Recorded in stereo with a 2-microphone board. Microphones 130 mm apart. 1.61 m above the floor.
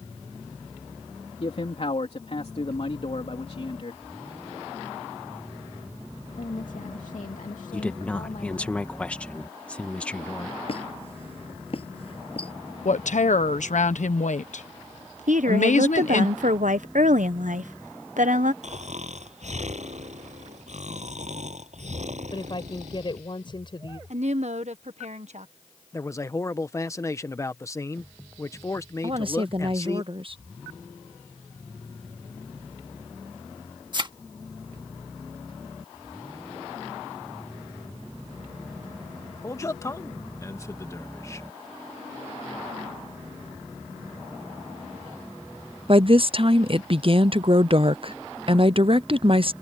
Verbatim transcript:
Give him power to pass through the mighty door by which he entered. Oh, Missy, I'm ashamed. I'm ashamed. You did not my answer my question, said Mister York. What terrors round him wait? Peter Amazement had looked about and... for a wife early in life, but unlucky. But if I can get it once into the... A new mode of preparing chocolate. There was a horrible fascination about the scene, which forced me I to look the and nice see... orders. Hold your tongue, answered the dervish. By this time it began to grow dark, and I directed my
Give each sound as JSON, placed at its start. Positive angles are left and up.
{"t": 1.4, "sound": "a man speaking", "side_deg": 55}
{"t": 6.3, "sound": "a woman speaking", "side_deg": 85}
{"t": 7.7, "sound": "a woman speaking", "side_deg": 10}
{"t": 10.7, "sound": "a squeak", "side_deg": 50}
{"t": 12.8, "sound": "a woman speaking", "side_deg": 75}
{"t": 15.3, "sound": "a woman speaking", "side_deg": -85}
{"t": 18.6, "sound": "snoring", "side_deg": -65}
{"t": 22.3, "sound": "a woman speaking", "side_deg": 40}
{"t": 24.1, "sound": "a woman speaking", "side_deg": -65}
{"t": 25.9, "sound": "a man speaking", "side_deg": 25}
{"t": 29.0, "sound": "a woman speaking", "side_deg": -45}
{"t": 33.9, "sound": "a thud", "side_deg": -40}
{"t": 39.4, "sound": "a man speaking", "side_deg": 25}
{"t": 45.9, "sound": "a woman speaking", "side_deg": -45}